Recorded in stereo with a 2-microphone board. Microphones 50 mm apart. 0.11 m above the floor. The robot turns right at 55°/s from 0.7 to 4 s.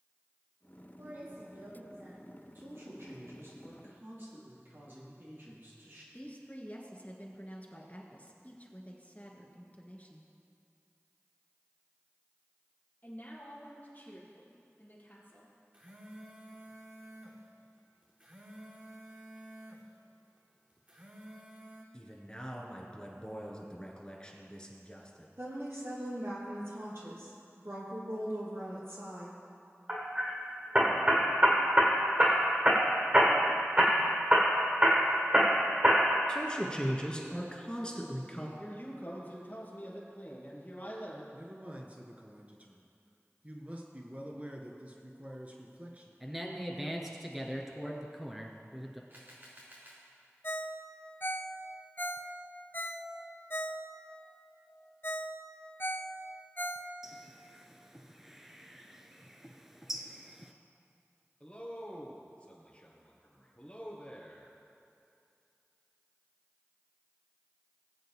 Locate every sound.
1.0 s a woman speaking: 130° right, 3.5 m; by 2.2 s 65° right, 3.5 m
2.5 s a man speaking: 135° right, 3.5 m; by 6.0 s 55° right, 3.5 m
6.1 s a woman speaking: 30° left (ahead or behind), 1.5 m
13.0 s a woman speaking: 35° left (ahead or behind), 3.5 m
15.7 s a phone buzzing: 25° right (ahead or behind), 1.6 m
21.9 s a man speaking: 15° left (ahead or behind), 1.5 m
25.4 s a woman speaking: 60° right (ahead or behind), 3 m
29.9 s hammering: 30° right (ahead or behind), 1.9 m
36.3 s a man speaking: 20° left (ahead or behind), 1.4 m
38.6 s a man speaking: 35° left (ahead or behind), 2.5 m
41.3 s a man speaking: 30° right (ahead or behind), 1.3 m
46.2 s a man speaking: 5° right (ahead or behind), 1.3 m
49.1 s a camera shutter: 40° right (ahead or behind), 3 m
50.4 s a ringtone: 45° left (ahead or behind), 0.6 m
57.0 s a bird: 10° right (ahead or behind), 0.7 m
61.4 s a man speaking: 20° left (ahead or behind), 2 m